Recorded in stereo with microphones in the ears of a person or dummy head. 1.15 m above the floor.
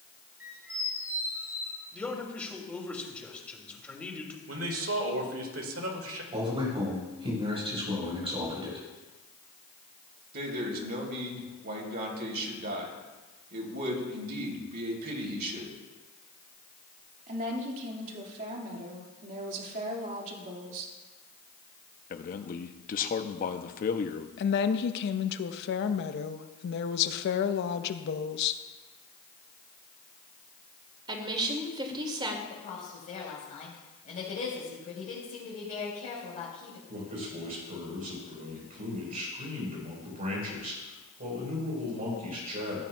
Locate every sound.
0.4 s a squeak: 10° right (ahead or behind), 1.9 m
1.9 s a man speaking: 10° left (ahead or behind), 2.5 m
4.5 s a man speaking: 70° right (ahead or behind), 1.8 m
6.3 s a man speaking: 30° right (ahead or behind), 4 m
10.3 s a man speaking: 55° right (ahead or behind), 3 m
17.3 s a woman speaking: 45° right (ahead or behind), 2 m
22.1 s a man speaking: 40° left (ahead or behind), 0.7 m
24.4 s a woman speaking: 65° left (ahead or behind), 0.9 m
31.1 s a woman speaking: 25° right (ahead or behind), 2 m
32.5 s a woman speaking: 40° left (ahead or behind), 4.5 m
36.9 s a man speaking: 40° right (ahead or behind), 4.5 m